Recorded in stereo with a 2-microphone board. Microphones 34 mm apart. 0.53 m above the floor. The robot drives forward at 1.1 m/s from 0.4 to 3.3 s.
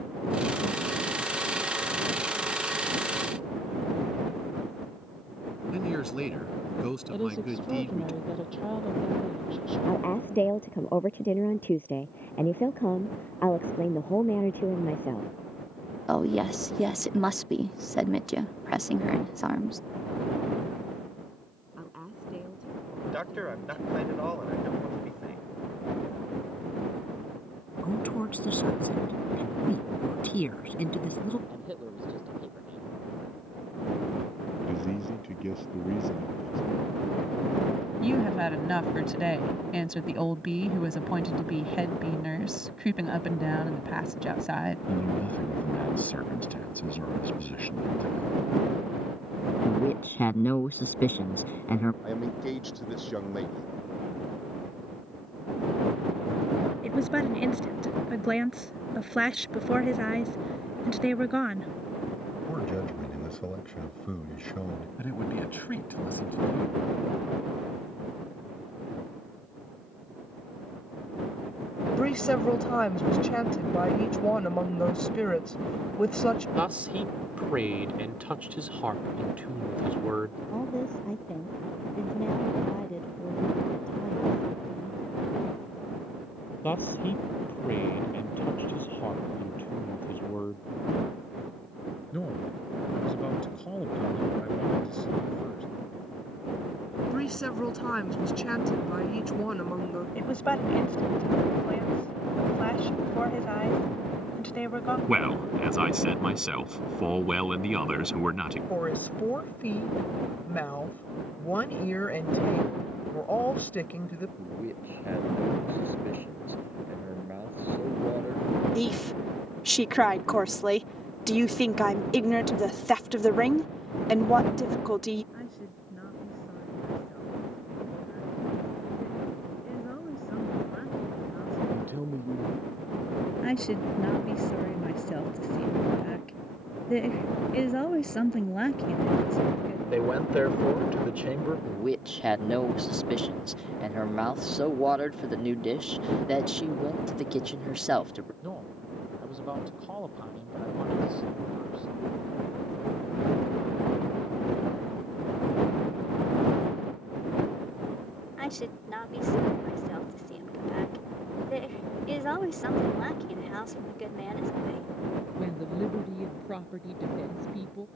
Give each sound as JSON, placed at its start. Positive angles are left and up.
{"t": 5.7, "sound": "a man speaking", "side_deg": -15}
{"t": 7.1, "sound": "a woman speaking", "side_deg": -15}
{"t": 9.9, "sound": "a woman speaking", "side_deg": 80}
{"t": 16.1, "sound": "a woman speaking", "side_deg": -5}
{"t": 21.8, "sound": "a woman speaking", "side_deg": -30}
{"t": 23.1, "sound": "a man speaking", "side_deg": -25}
{"t": 27.8, "sound": "a woman speaking", "side_deg": 55}
{"t": 31.5, "sound": "a man speaking", "side_deg": -40}
{"t": 34.6, "sound": "a man speaking", "side_deg": -10}
{"t": 38.0, "sound": "a woman speaking", "side_deg": -20}
{"t": 44.9, "sound": "a man speaking", "side_deg": 50}
{"t": 49.6, "sound": "a man speaking", "side_deg": 80}
{"t": 52.0, "sound": "a man speaking", "side_deg": -5}
{"t": 56.8, "sound": "a woman speaking", "side_deg": -15}
{"t": 62.5, "sound": "a man speaking", "side_deg": 25}
{"t": 65.0, "sound": "a man speaking", "side_deg": 70}
{"t": 72.0, "sound": "a woman speaking", "side_deg": 25}
{"t": 76.6, "sound": "a man speaking", "side_deg": -45}
{"t": 80.5, "sound": "a woman speaking", "side_deg": 30}
{"t": 86.6, "sound": "a man speaking", "side_deg": 80}
{"t": 92.1, "sound": "a man speaking", "side_deg": 20}
{"t": 97.1, "sound": "a woman speaking", "side_deg": 15}
{"t": 100.2, "sound": "a woman speaking", "side_deg": 40}
{"t": 105.1, "sound": "a man speaking", "side_deg": -20}
{"t": 108.7, "sound": "a woman speaking", "side_deg": 60}
{"t": 114.4, "sound": "a man speaking", "side_deg": -85}
{"t": 118.8, "sound": "a woman speaking", "side_deg": 5}
{"t": 125.3, "sound": "a woman speaking", "side_deg": 5}
{"t": 131.7, "sound": "a man speaking", "side_deg": -85}
{"t": 133.4, "sound": "a woman speaking", "side_deg": 20}
{"t": 139.9, "sound": "a man speaking", "side_deg": -45}
{"t": 141.7, "sound": "a man speaking", "side_deg": -15}
{"t": 148.4, "sound": "a man speaking", "side_deg": -30}
{"t": 158.4, "sound": "a woman speaking", "side_deg": 10}
{"t": 165.4, "sound": "a woman speaking", "side_deg": 0}